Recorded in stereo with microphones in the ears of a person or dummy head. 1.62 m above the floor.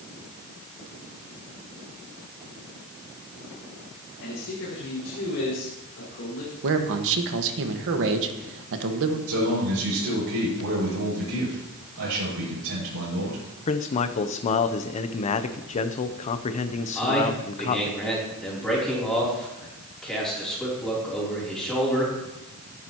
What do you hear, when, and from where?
4.2 s a man speaking: 65° left (ahead or behind), 6 m; by 6.5 s 55° left (ahead or behind), 5 m
6.6 s a man speaking: 70° right (ahead or behind), 1.6 m
9.3 s a man speaking: 75° right (ahead or behind), 6.5 m
13.7 s a man speaking: 40° left (ahead or behind), 0.8 m
16.9 s a man speaking: centre (ahead or behind), 3.5 m